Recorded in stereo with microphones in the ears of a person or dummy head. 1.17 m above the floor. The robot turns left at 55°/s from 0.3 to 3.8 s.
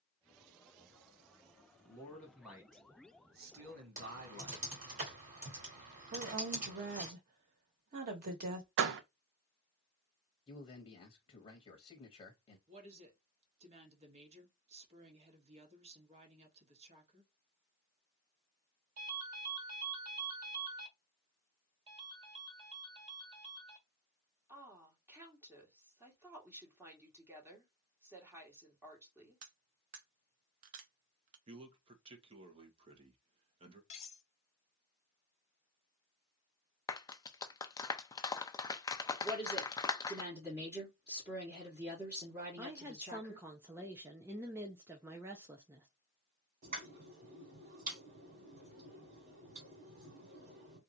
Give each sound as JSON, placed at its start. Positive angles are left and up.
{"t": 1.9, "sound": "a man speaking", "azimuth_deg": 35, "distance_m": 1.7}
{"t": 4.0, "sound": "typing on a keyboard", "side_deg": -40, "distance_m": 1.3}
{"t": 6.1, "sound": "a woman speaking", "side_deg": -50, "distance_m": 1.2}
{"t": 8.8, "sound": "a door slam", "side_deg": -60, "distance_m": 0.6}
{"t": 10.5, "sound": "a man speaking", "side_deg": 30, "distance_m": 0.9}
{"t": 12.7, "sound": "a woman speaking", "side_deg": -35, "distance_m": 1.7}
{"t": 19.0, "sound": "a ringtone", "side_deg": -50, "distance_m": 1.4}
{"t": 21.9, "sound": "a ringtone", "side_deg": -30, "distance_m": 2.0}
{"t": 24.5, "sound": "a woman speaking", "side_deg": -15, "distance_m": 1.7}
{"t": 29.4, "sound": "cutlery clinking", "side_deg": -45, "distance_m": 0.6}
{"t": 31.5, "sound": "a man speaking", "side_deg": -35, "distance_m": 1.2}
{"t": 33.9, "sound": "cutlery clinking", "side_deg": 35, "distance_m": 0.5}
{"t": 36.9, "sound": "a clap", "side_deg": 20, "distance_m": 0.5}
{"t": 39.2, "sound": "a woman speaking", "side_deg": -15, "distance_m": 1.7}
{"t": 42.6, "sound": "a woman speaking", "side_deg": -10, "distance_m": 0.6}
{"t": 46.6, "sound": "a pop", "side_deg": -45, "distance_m": 2.5}